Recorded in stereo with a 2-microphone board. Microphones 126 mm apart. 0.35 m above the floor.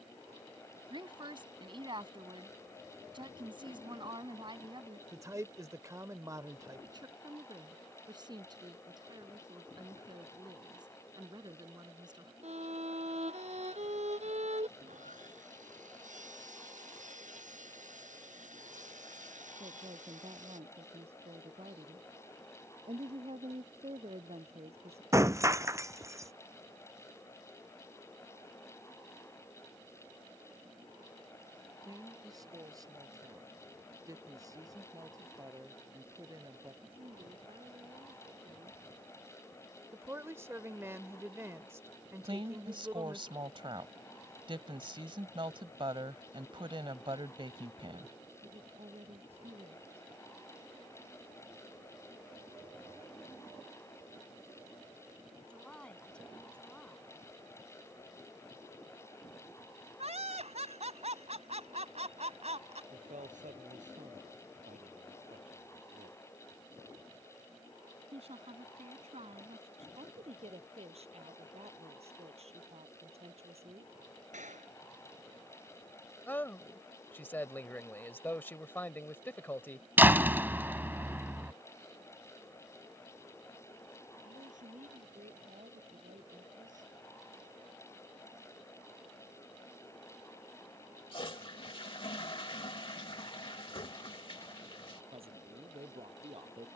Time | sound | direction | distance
0.9 | a woman speaking | 40° right (ahead or behind) | ?
5.1 | a man speaking | 25° right (ahead or behind) | ?
6.8 | a woman speaking | 35° right (ahead or behind) | ?
12.4 | a violin | 60° right (ahead or behind) | ?
14.8 | sawing | 80° right | ?
19.6 | a woman speaking | 55° right (ahead or behind) | ?
25.1 | breaking glass | 25° right (ahead or behind) | ?
31.8 | a woman speaking | 30° right (ahead or behind) | ?
36.8 | a woman speaking | 45° right (ahead or behind) | ?
39.9 | a woman speaking | 20° right (ahead or behind) | ?
42.2 | a woman speaking | 45° right (ahead or behind) | ?
48.4 | a woman speaking | 55° right (ahead or behind) | ?
55.4 | a woman speaking | 10° left (ahead or behind) | ?
60.0 | laughter | 60° right (ahead or behind) | ?
62.9 | a man speaking | 75° right (ahead or behind) | ?
68.1 | a woman speaking | 60° right (ahead or behind) | ?
70.0 | a woman speaking | 55° right (ahead or behind) | ?
74.3 | a clap | 80° right | ?
76.3 | a man speaking | 15° left (ahead or behind) | ?
80.0 | a door slam | 15° right (ahead or behind) | ?
84.2 | a man speaking | 80° right | ?
91.1 | a toilet flushing | 40° left (ahead or behind) | ?
95.1 | a man speaking | 50° right (ahead or behind) | ?